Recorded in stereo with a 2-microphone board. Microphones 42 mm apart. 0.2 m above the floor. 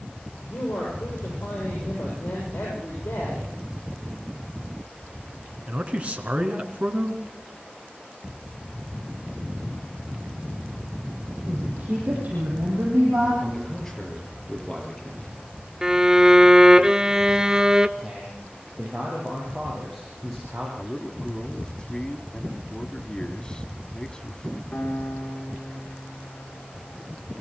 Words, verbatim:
You are crucifying him again every day. And aren't you sorry for them? Does it keep it to remember me, Bob? On the contrary, replied the king. And the God of our fathers, whose power a little girl of three and a quarter years makes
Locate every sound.
0.4 s a man speaking: 60° left (ahead or behind), 7.5 m
5.7 s a man speaking: 35° right (ahead or behind), 2.5 m
11.5 s a woman speaking: 45° right (ahead or behind), 8.5 m
13.4 s a man speaking: 10° left (ahead or behind), 4 m
15.8 s a violin: 15° right (ahead or behind), 0.6 m
18.0 s a man speaking: 10° right (ahead or behind), 5.5 m
20.8 s a man speaking: 20° left (ahead or behind), 1.3 m
24.7 s a piano: 45° left (ahead or behind), 3 m